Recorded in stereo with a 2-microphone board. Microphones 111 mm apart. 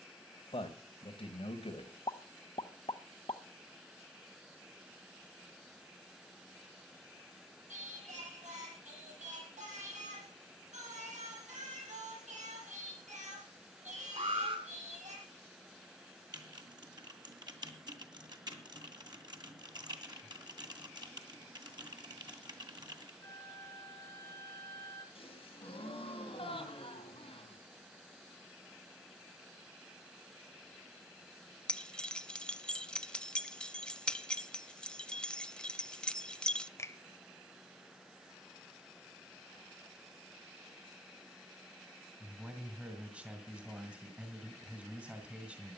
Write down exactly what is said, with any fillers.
But that did no good. When he heard her check these lines, he ended his recitation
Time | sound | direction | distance
0.5 | a man speaking | 50° left (ahead or behind) | 1.8 m
2.1 | a pop | 50° left (ahead or behind) | 0.8 m
7.7 | singing | 80° right | 7.5 m
14.2 | an alarm | 50° right (ahead or behind) | 3 m
16.3 | typing on a keyboard | 35° right (ahead or behind) | 2 m
23.2 | a flute | 25° left (ahead or behind) | 3.5 m
25.1 | a gasp | 50° left (ahead or behind) | 2 m
31.7 | keys jangling | 10° left (ahead or behind) | 0.8 m
36.8 | a finger snap | 25° left (ahead or behind) | 0.8 m
42.2 | a man speaking | 10° right (ahead or behind) | 2 m